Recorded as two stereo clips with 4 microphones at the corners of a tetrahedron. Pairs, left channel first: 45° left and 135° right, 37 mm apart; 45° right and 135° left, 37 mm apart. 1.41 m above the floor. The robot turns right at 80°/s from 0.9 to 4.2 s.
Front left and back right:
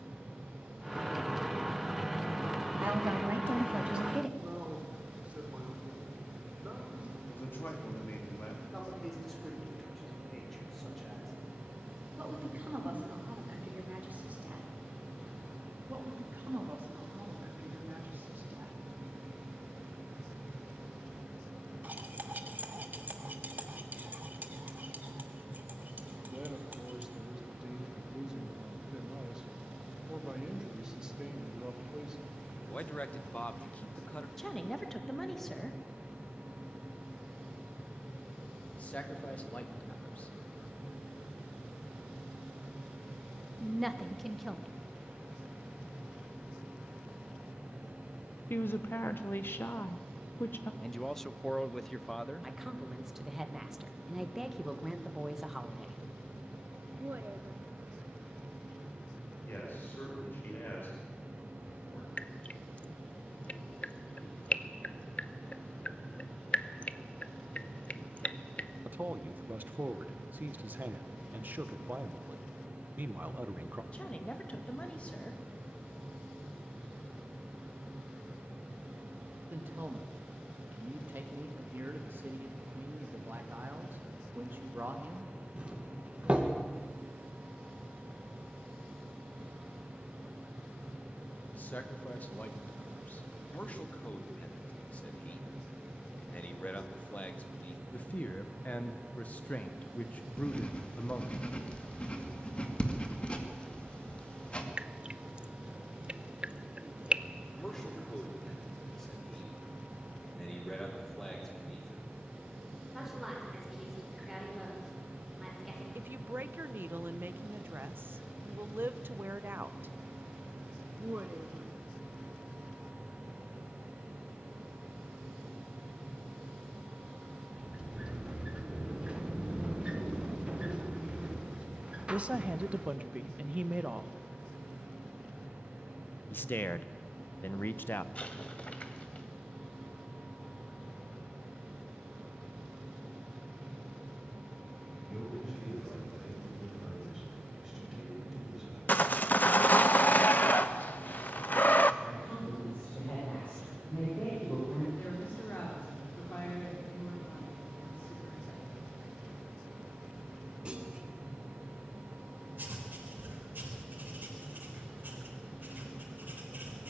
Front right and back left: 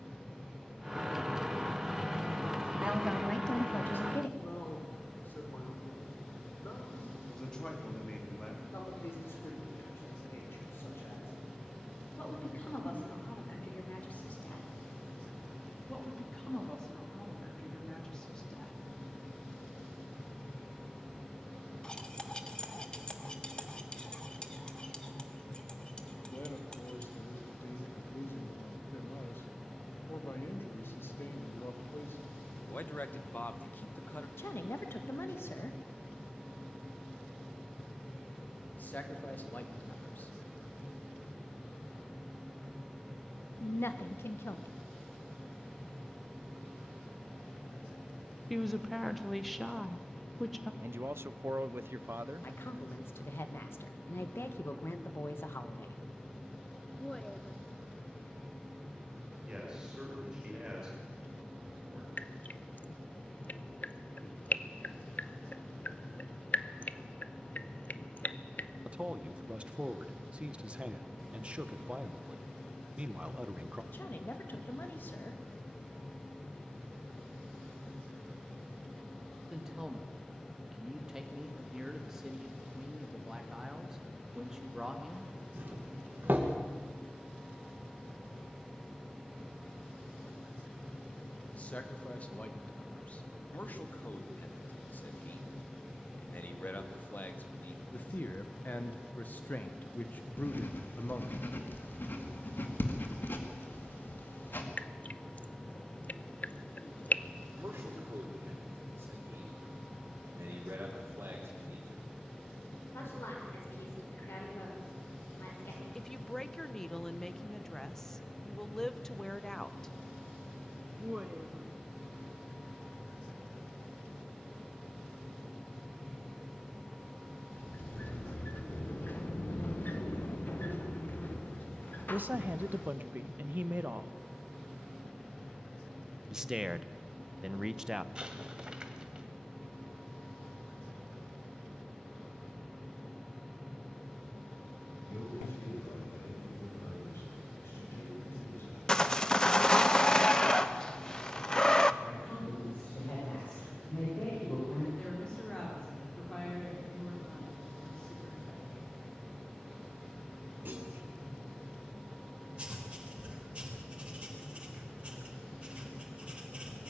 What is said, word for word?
Ela ficava lá então, pode usar querer. Não, você pode não, mas a joint eliminated, right? Also business for nature, such as what would become of us in Ohio after your Majesty's death? What would become of us in Ohio after your Majesty's death? That, of course, there is the danger of losing them on thin ice, or by injury sustained in rough places. Well, I directed Bob to keep the cutter. Channing never took the money, sir. Sacrifice light numbers. Nothing can kill me. He was apparently shy, which... And you also quarreled with your father? My compliments to the headmaster, and I beg he will grant the boys a holiday. Whatever. Yes, certainly she has. A tall youth rushed forward, seized his hand, and shook it violently, meanwhile uttering cries. Channing never took the money, sir. Then tell me, can you take me from here to the city of the Queen of the Black Isles, which you brought him? Sacrifice light numbers. Commercial code penalty, said he. And he read out the flags beneath. The fear and restraint which brooded among them. Commercial code penalty, said he. And he read out the flags beneath. Much luck, Miss Casey. Proud of you. Let's get it. If you break your needle in making a dress, you will live to wear it out. Whatever. This I handed to Bunderby, and he made off. He stared, then reached out.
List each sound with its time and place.
2.8 s a woman speaking: 170° right, 2.5 m; by 4.3 s 55° right, 2.5 m
4.4 s a man speaking: 85° right, 3.5 m
7.3 s a man speaking: 25° left, 3.5 m
8.7 s a man speaking: 40° right, 5.5 m
12.2 s a woman speaking: 95° right, 4.5 m
15.9 s a woman speaking: 115° right, 2.5 m
21.8 s cutlery clinking: 110° right, 1.6 m
26.3 s a man speaking: 65° right, 2 m
32.7 s a man speaking: 5° right, 1.1 m
34.4 s a woman speaking: 35° right, 1.5 m
38.8 s a man speaking: 5° right, 2 m
43.6 s a woman speaking: 45° right, 1.0 m
48.5 s a woman speaking: 45° left, 0.9 m
50.8 s a man speaking: 125° left, 0.5 m
52.4 s a woman speaking: 55° right, 1.7 m
57.0 s a woman speaking: 120° right, 0.6 m
59.5 s a man speaking: 65° left, 6 m
62.2 s dripping: straight ahead, 0.7 m
68.8 s a man speaking: 165° right, 1.4 m
73.9 s a woman speaking: 10° right, 2 m
79.5 s a man speaking: 150° right, 1.7 m
85.6 s a doorbell: 170° left, 2.5 m
91.5 s a man speaking: 10° left, 1.9 m
93.5 s a man speaking: straight ahead, 1.9 m
97.9 s a man speaking: straight ahead, 1.1 m
100.4 s writing: 10° right, 2 m
104.8 s dripping: 85° right, 0.6 m
107.5 s a man speaking: 115° left, 4 m
112.9 s a woman speaking: 50° right, 6 m
116.0 s a woman speaking: 125° right, 0.9 m
121.0 s a woman speaking: 160° right, 1.0 m
127.5 s a sliding door: 80° right, 1.5 m
132.1 s a woman speaking: 175° left, 1.1 m
136.3 s a man speaking: 60° left, 0.8 m
138.2 s an explosion: 75° left, 1.7 m
145.1 s a man speaking: 50° right, 8.5 m
148.9 s sawing: 25° left, 0.8 m
152.0 s a woman speaking: 5° right, 6 m
155.0 s a woman speaking: 20° left, 3.5 m
160.7 s a clunk: 165° left, 2.5 m
162.6 s writing: 165° right, 4.5 m